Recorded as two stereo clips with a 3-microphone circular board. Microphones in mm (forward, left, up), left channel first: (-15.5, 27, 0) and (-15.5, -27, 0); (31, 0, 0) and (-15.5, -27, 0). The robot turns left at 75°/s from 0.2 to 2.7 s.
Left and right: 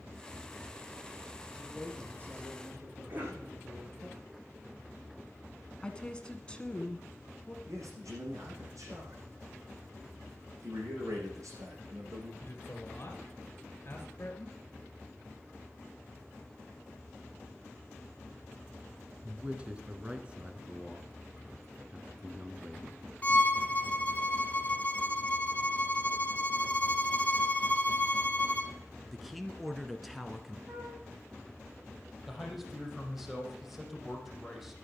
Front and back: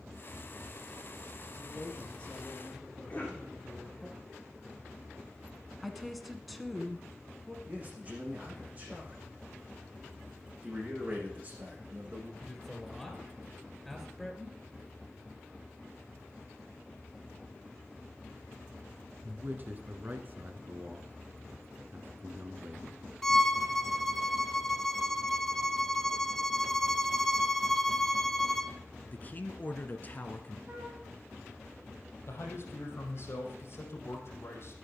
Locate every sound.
1.5 s a man speaking: 15° left, 4.5 m; by 4.1 s 75° right, 4.5 m
3.1 s a cough: 35° right, 7.5 m
5.8 s a woman speaking: 120° left, 1.6 m
7.7 s a man speaking: 90° right, 9 m
12.4 s a man speaking: 115° left, 2 m
19.2 s a man speaking: 145° right, 1.8 m
23.2 s a violin: 105° left, 0.9 m
29.1 s a man speaking: straight ahead, 1.4 m
30.7 s a flute: 100° right, 5 m
32.3 s a man speaking: straight ahead, 5.5 m